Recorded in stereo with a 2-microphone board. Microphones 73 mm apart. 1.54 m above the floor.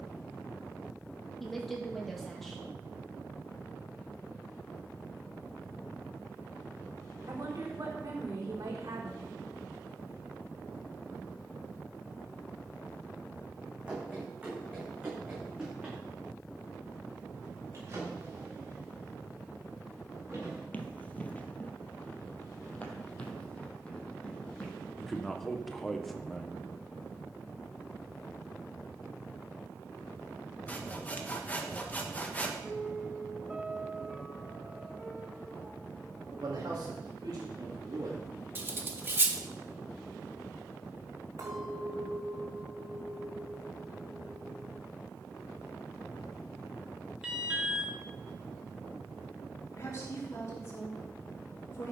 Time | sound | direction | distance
1.4 | a woman speaking | centre (ahead or behind) | 1.8 m
7.3 | a woman speaking | 50° right (ahead or behind) | 3.5 m
13.9 | running footsteps | 15° right (ahead or behind) | 6.5 m
17.7 | a drawer | 35° right (ahead or behind) | 6.5 m
20.7 | running footsteps | 20° left (ahead or behind) | 1.6 m
25.0 | a man speaking | 5° left (ahead or behind) | 1.4 m
30.7 | sawing | 20° left (ahead or behind) | 1.5 m
32.6 | a piano | 15° right (ahead or behind) | 2 m
36.3 | a man speaking | 65° right (ahead or behind) | 3 m
38.5 | cutlery clinking | 30° right (ahead or behind) | 1.4 m
41.4 | a clink | 55° right (ahead or behind) | 3 m
47.2 | an alarm | 10° right (ahead or behind) | 2.5 m
49.8 | a woman speaking | 35° left (ahead or behind) | 4 m